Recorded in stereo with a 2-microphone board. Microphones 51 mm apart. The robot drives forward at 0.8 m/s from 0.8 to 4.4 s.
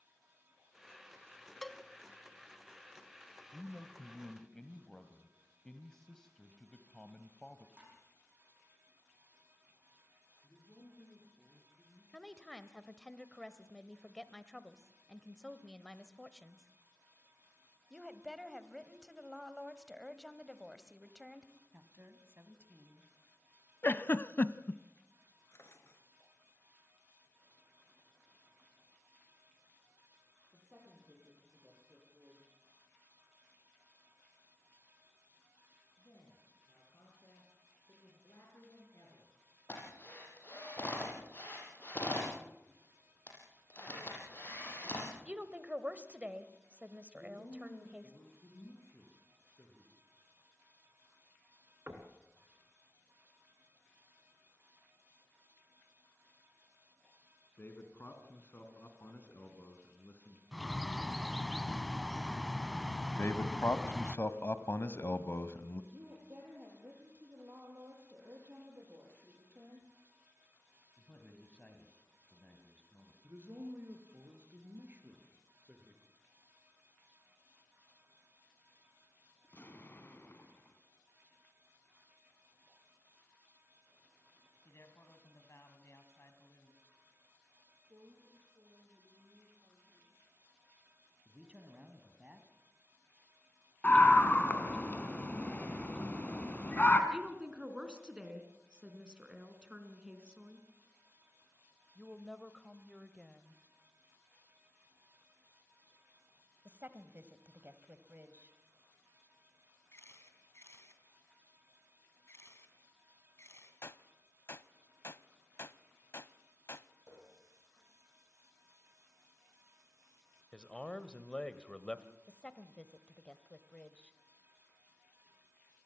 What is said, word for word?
We may commend any brother, any sister to the common Father. How many times have her tender caresses made me forget my troubles and consoled me in my misfortunes? You had better have written to the law lords to urge on the divorce, he returned. Chapter seventeen. The second visit to the Swiftwood. Then, by contrast, it was blacker than ever. You don't think her worse today, said Mister Ale, turning hastily. David propped himself up on his elbows and listened. David propped himself up on his elbows and listened. You had better have written to the law lords to urge on the divorce, he returned. What are you saying? It is only a forest of mushrooms, said he. He therefore opened the valve of the outside balloon. Should we turn around and go back? You don't think her worse today, said Mister Ale, turning hastily. You will never come here again. The second visit to the Guestwick Bridge. His arms and legs were left. The second visit to the Guestwick Bridge.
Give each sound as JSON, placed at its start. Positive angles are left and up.
{"t": 1.6, "sound": "a cowbell", "side_deg": 5, "distance_m": 0.6}
{"t": 3.5, "sound": "a man speaking", "side_deg": 20, "distance_m": 1.0}
{"t": 7.8, "sound": "dishes clattering", "side_deg": -20, "distance_m": 8.5}
{"t": 10.4, "sound": "a man speaking", "side_deg": 35, "distance_m": 6.5}
{"t": 12.1, "sound": "a woman speaking", "side_deg": 10, "distance_m": 0.9}
{"t": 17.9, "sound": "a woman speaking", "side_deg": 0, "distance_m": 1.4}
{"t": 21.7, "sound": "a woman speaking", "side_deg": -45, "distance_m": 1.9}
{"t": 23.8, "sound": "a giggle", "side_deg": 40, "distance_m": 0.5}
{"t": 25.5, "sound": "a drawer", "side_deg": 55, "distance_m": 1.9}
{"t": 30.5, "sound": "a woman speaking", "side_deg": -20, "distance_m": 7.5}
{"t": 36.0, "sound": "a man speaking", "side_deg": 65, "distance_m": 6.0}
{"t": 39.7, "sound": "a drill", "side_deg": 35, "distance_m": 7.0}
{"t": 45.2, "sound": "a woman speaking", "side_deg": -25, "distance_m": 1.2}
{"t": 47.1, "sound": "a man speaking", "side_deg": 50, "distance_m": 4.5}
{"t": 51.9, "sound": "knocking", "side_deg": -40, "distance_m": 2.5}
{"t": 57.6, "sound": "a man speaking", "side_deg": 40, "distance_m": 3.5}
{"t": 60.5, "sound": "a bird", "side_deg": 0, "distance_m": 0.6}
{"t": 63.2, "sound": "a man speaking", "side_deg": 50, "distance_m": 1.4}
{"t": 65.9, "sound": "a woman speaking", "side_deg": -40, "distance_m": 10.0}
{"t": 71.0, "sound": "a man speaking", "side_deg": 25, "distance_m": 2.5}
{"t": 73.2, "sound": "a man speaking", "side_deg": -40, "distance_m": 4.5}
{"t": 79.4, "sound": "an explosion", "side_deg": 40, "distance_m": 1.7}
{"t": 84.7, "sound": "a man speaking", "side_deg": 55, "distance_m": 2.5}
{"t": 87.9, "sound": "a woman speaking", "side_deg": -45, "distance_m": 8.5}
{"t": 91.2, "sound": "a man speaking", "side_deg": -25, "distance_m": 2.0}
{"t": 93.8, "sound": "a scream", "side_deg": 30, "distance_m": 3.5}
{"t": 97.1, "sound": "a woman speaking", "side_deg": -15, "distance_m": 3.0}
{"t": 102.0, "sound": "a woman speaking", "side_deg": 10, "distance_m": 1.1}
{"t": 106.7, "sound": "a woman speaking", "side_deg": -40, "distance_m": 1.5}
{"t": 109.9, "sound": "a camera shutter", "side_deg": 55, "distance_m": 3.0}
{"t": 113.8, "sound": "a gunshot", "side_deg": 50, "distance_m": 0.6}
{"t": 117.1, "sound": "a running tap", "side_deg": 0, "distance_m": 9.5}
{"t": 120.5, "sound": "a man speaking", "side_deg": 20, "distance_m": 1.0}
{"t": 122.3, "sound": "a woman speaking", "side_deg": 20, "distance_m": 1.0}